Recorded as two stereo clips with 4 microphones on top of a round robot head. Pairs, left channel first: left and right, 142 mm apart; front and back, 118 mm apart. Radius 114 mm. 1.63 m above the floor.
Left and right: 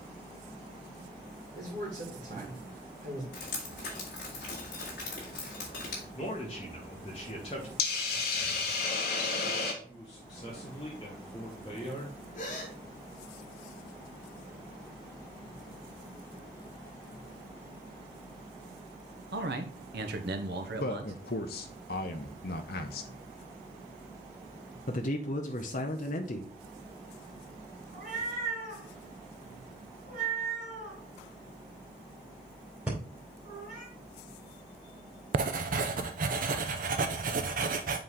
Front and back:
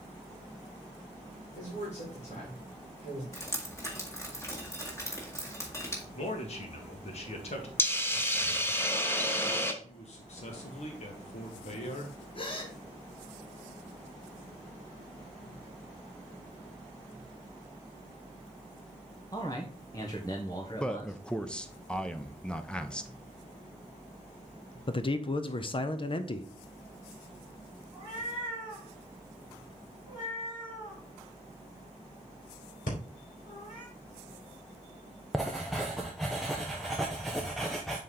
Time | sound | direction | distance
1.6 | a man speaking | 50° right | 2 m
3.3 | dripping | 65° left | 2.0 m
6.2 | a man speaking | 30° left | 1.8 m
7.8 | a hiss | 70° left | 1.2 m
9.8 | a man speaking | 20° left | 1.2 m
12.3 | a gasp | 45° left | 1.5 m
19.3 | a man speaking | 75° right | 0.8 m
20.8 | a man speaking | 80° left | 0.7 m
24.9 | a man speaking | 45° left | 0.7 m
27.9 | a cat meowing | 110° right | 2.5 m
32.9 | breathing | 5° right | 2.5 m
35.3 | writing | 90° right | 0.5 m